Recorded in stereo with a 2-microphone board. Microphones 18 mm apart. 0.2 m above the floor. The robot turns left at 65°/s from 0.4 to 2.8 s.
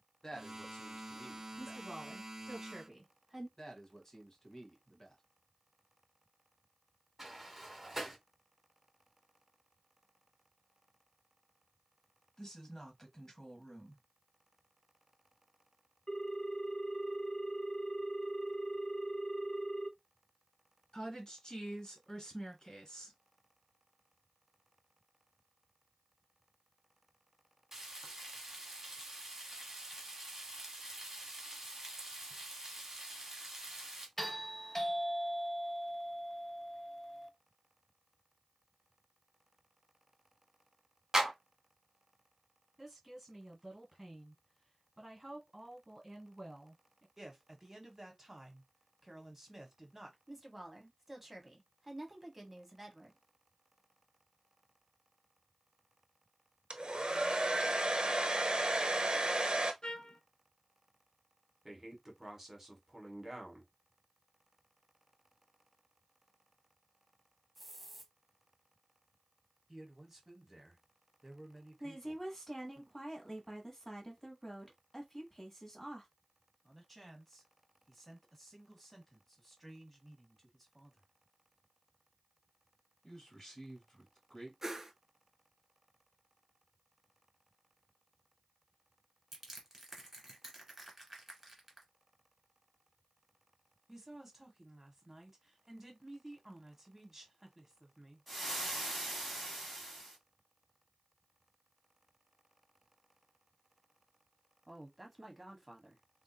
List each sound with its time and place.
0.2 s a man speaking: 30° left (ahead or behind), 1.2 m; by 1.9 s 5° left (ahead or behind), 1.2 m
1.6 s a woman speaking: 10° right (ahead or behind), 1.5 m; by 3.5 s 25° right (ahead or behind), 1.5 m
3.6 s a man speaking: 25° left (ahead or behind), 1.0 m
7.2 s a sliding door: 10° right (ahead or behind), 1.5 m
12.4 s a woman speaking: 25° left (ahead or behind), 2 m
16.1 s a ringtone: 30° left (ahead or behind), 0.9 m
20.9 s a woman speaking: 35° left (ahead or behind), 2.0 m
27.7 s frying: 25° right (ahead or behind), 1.4 m
34.2 s a doorbell: 20° left (ahead or behind), 2.5 m
41.1 s a clap: 35° right (ahead or behind), 1.0 m
42.8 s a woman speaking: 20° right (ahead or behind), 1.9 m
47.2 s a man speaking: 20° right (ahead or behind), 1.0 m
50.3 s a woman speaking: 15° right (ahead or behind), 1.0 m
56.7 s a hair dryer: 75° right (ahead or behind), 0.7 m
59.8 s a trumpet: 60° left (ahead or behind), 0.7 m
61.6 s a man speaking: 20° right (ahead or behind), 1.3 m
67.5 s a hiss: centre (ahead or behind), 0.5 m
69.7 s a man speaking: 20° right (ahead or behind), 1.2 m
71.8 s a woman speaking: 15° left (ahead or behind), 1.4 m
76.6 s a man speaking: 5° left (ahead or behind), 1.6 m
83.0 s a man speaking: 25° left (ahead or behind), 1.9 m
84.6 s a whoosh: 20° right (ahead or behind), 0.6 m
89.3 s crushing: 15° right (ahead or behind), 1.4 m
93.9 s a woman speaking: 15° right (ahead or behind), 1.1 m
98.3 s frying: 5° right (ahead or behind), 1.6 m
104.7 s a man speaking: 10° right (ahead or behind), 1.0 m